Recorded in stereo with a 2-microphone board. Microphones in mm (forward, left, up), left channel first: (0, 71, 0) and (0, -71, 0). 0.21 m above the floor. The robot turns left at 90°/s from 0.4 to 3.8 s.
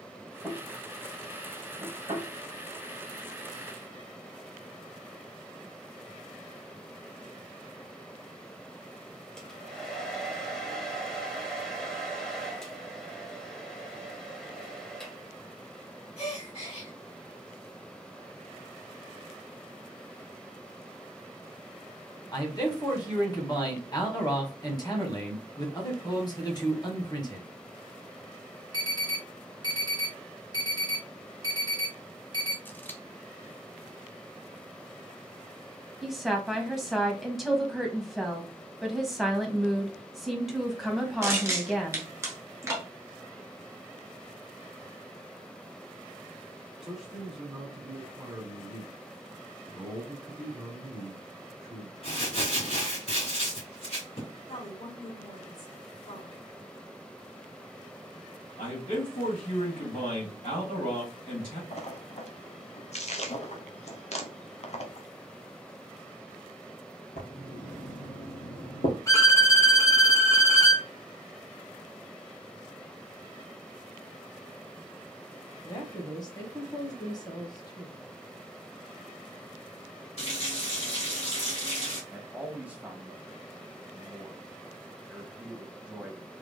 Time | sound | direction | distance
0.4 | knocking | 10° left (ahead or behind) | 2.5 m
9.4 | a hair dryer | 5° left (ahead or behind) | 1.8 m
16.2 | a gasp | 50° left (ahead or behind) | 2.5 m
22.3 | a man speaking | 30° left (ahead or behind) | 1.1 m
28.7 | an alarm | 30° left (ahead or behind) | 2.5 m
32.6 | scissors | 15° left (ahead or behind) | 0.7 m
36.0 | a woman speaking | centre (ahead or behind) | 1.1 m
41.2 | crushing | 20° right (ahead or behind) | 1.1 m
46.8 | a man speaking | 5° right (ahead or behind) | 2.5 m
52.0 | crumpling | 45° left (ahead or behind) | 3 m
54.5 | a woman speaking | 50° left (ahead or behind) | 2.5 m
58.6 | a man speaking | 55° left (ahead or behind) | 2.5 m
61.7 | a splash | 50° left (ahead or behind) | 0.7 m
67.2 | writing | 75° left (ahead or behind) | 1.9 m
69.1 | a violin | 20° left (ahead or behind) | 0.9 m
75.6 | a woman speaking | 25° left (ahead or behind) | 1.3 m
80.2 | a running tap | 45° left (ahead or behind) | 2 m
82.1 | a man speaking | 10° right (ahead or behind) | 1.1 m